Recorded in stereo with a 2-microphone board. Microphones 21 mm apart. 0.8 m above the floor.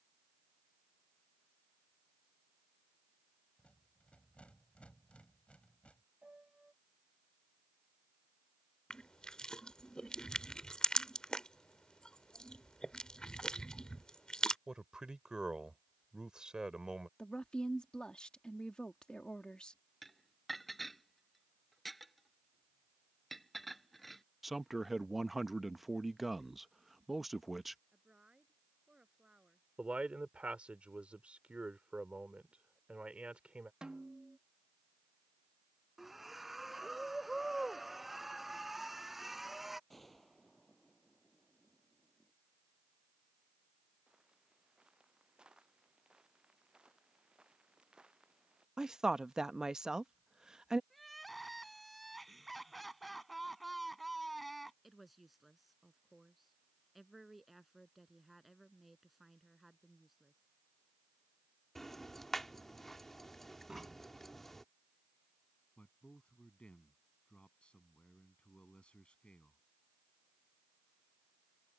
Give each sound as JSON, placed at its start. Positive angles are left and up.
{"t": 3.6, "sound": "a rattle", "side_deg": 70}
{"t": 6.2, "sound": "a piano", "side_deg": -65}
{"t": 8.9, "sound": "crushing", "side_deg": 40}
{"t": 14.7, "sound": "a man speaking", "side_deg": -40}
{"t": 17.2, "sound": "a woman speaking", "side_deg": 45}
{"t": 20.0, "sound": "dishes clattering", "side_deg": 5}
{"t": 24.4, "sound": "a man speaking", "side_deg": -5}
{"t": 27.9, "sound": "a woman speaking", "side_deg": -40}
{"t": 29.8, "sound": "a man speaking", "side_deg": -75}
{"t": 33.8, "sound": "a snare drum", "side_deg": -45}
{"t": 36.0, "sound": "a splash", "side_deg": -10}
{"t": 39.9, "sound": "a gunshot", "side_deg": 5}
{"t": 44.1, "sound": "footsteps", "side_deg": -45}
{"t": 48.8, "sound": "a woman speaking", "side_deg": -30}
{"t": 50.9, "sound": "crying", "side_deg": 5}
{"t": 54.8, "sound": "a woman speaking", "side_deg": -5}
{"t": 61.8, "sound": "ticking", "side_deg": 10}
{"t": 63.7, "sound": "tapping", "side_deg": -30}
{"t": 65.8, "sound": "a man speaking", "side_deg": 60}